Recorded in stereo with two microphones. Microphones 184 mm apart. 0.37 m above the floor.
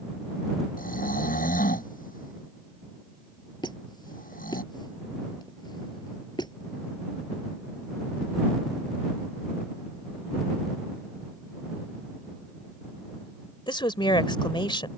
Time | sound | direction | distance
0.8 | snoring | 50° left (ahead or behind) | ?
3.6 | a squeak | 25° left (ahead or behind) | ?
13.7 | a woman speaking | 25° left (ahead or behind) | ?